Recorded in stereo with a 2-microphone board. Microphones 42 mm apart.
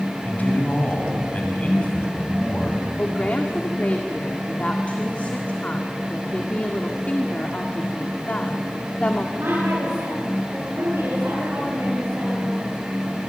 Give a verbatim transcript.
Do all and infinitely more. O grant the great without choosing time, but give me a little finger of the deep thumb. Thumb of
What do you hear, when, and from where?
0.2 s a man speaking: 40° left (ahead or behind), 6 m; by 2.8 s 25° left (ahead or behind), 7 m
3.0 s a woman speaking: 35° left (ahead or behind), 1.7 m
9.4 s a woman speaking: 65° right (ahead or behind), 9.5 m